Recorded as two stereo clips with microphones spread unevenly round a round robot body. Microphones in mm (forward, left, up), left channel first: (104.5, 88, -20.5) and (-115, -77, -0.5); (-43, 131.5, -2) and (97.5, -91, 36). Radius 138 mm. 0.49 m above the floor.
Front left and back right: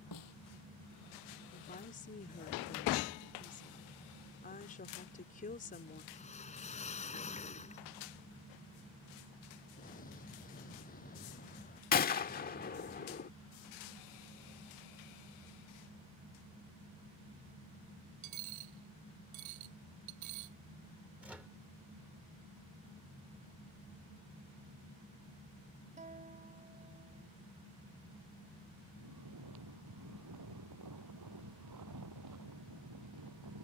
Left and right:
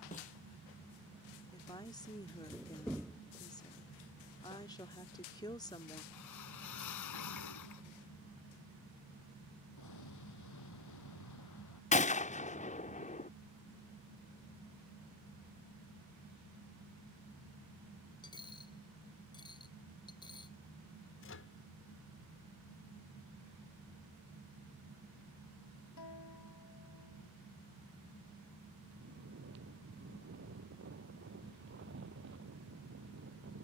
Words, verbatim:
If I see her again, he said, I shall have to kill someone.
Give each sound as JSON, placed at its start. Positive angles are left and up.
{"t": 0.1, "sound": "a snare drum", "azimuth_deg": 60}
{"t": 1.5, "sound": "a woman speaking", "azimuth_deg": 70}
{"t": 6.1, "sound": "a whoosh", "azimuth_deg": 105}
{"t": 9.8, "sound": "an explosion", "azimuth_deg": 100}
{"t": 11.9, "sound": "a gunshot", "azimuth_deg": 80}
{"t": 18.2, "sound": "a dropped coin", "azimuth_deg": -160}
{"t": 21.2, "sound": "a microwave", "azimuth_deg": 130}
{"t": 26.0, "sound": "a guitar", "azimuth_deg": 150}
{"t": 29.0, "sound": "snoring", "azimuth_deg": -115}